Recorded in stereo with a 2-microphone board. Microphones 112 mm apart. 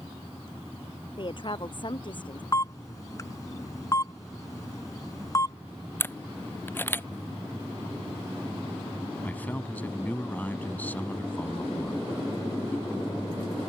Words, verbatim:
They had traveled some distance. I felt as if new arrived in some other fog of war.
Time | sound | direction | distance
1.2 | a woman speaking | 45° left (ahead or behind) | ?
2.5 | a camera shutter | 30° left (ahead or behind) | ?
6.0 | a camera shutter | 20° left (ahead or behind) | ?
9.2 | a man speaking | 15° left (ahead or behind) | ?